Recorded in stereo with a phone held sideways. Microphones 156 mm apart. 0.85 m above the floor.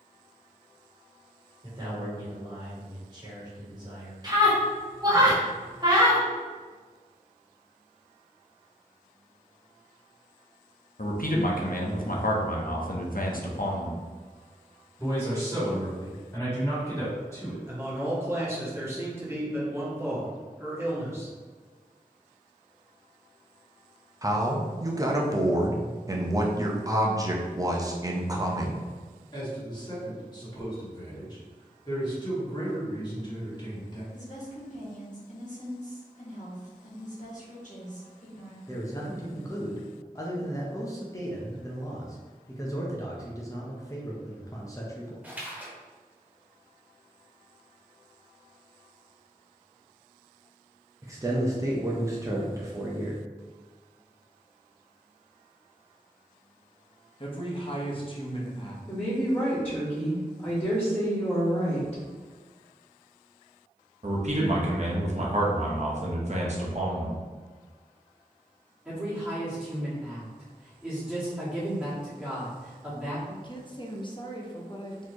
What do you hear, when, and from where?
1.6 s a man speaking: 30° right (ahead or behind), 2.0 m
4.2 s a scream: 25° right (ahead or behind), 1.5 m
11.0 s a man speaking: 65° left (ahead or behind), 0.7 m
15.0 s a man speaking: 20° left (ahead or behind), 1.7 m
17.7 s a man speaking: 15° right (ahead or behind), 1.4 m
24.2 s a man speaking: 25° right (ahead or behind), 0.6 m
29.3 s a man speaking: 30° left (ahead or behind), 1.7 m
34.1 s a woman speaking: 55° left (ahead or behind), 1.5 m
38.7 s a man speaking: 20° left (ahead or behind), 0.6 m
45.2 s a splash: 10° right (ahead or behind), 1.0 m
51.0 s a man speaking: 20° right (ahead or behind), 0.6 m
57.2 s a man speaking: 35° left (ahead or behind), 0.9 m
58.9 s a woman speaking: 10° left (ahead or behind), 1.5 m
64.0 s a man speaking: 50° right (ahead or behind), 0.9 m
68.8 s a man speaking: 5° right (ahead or behind), 1.7 m
73.3 s a woman speaking: 30° left (ahead or behind), 0.7 m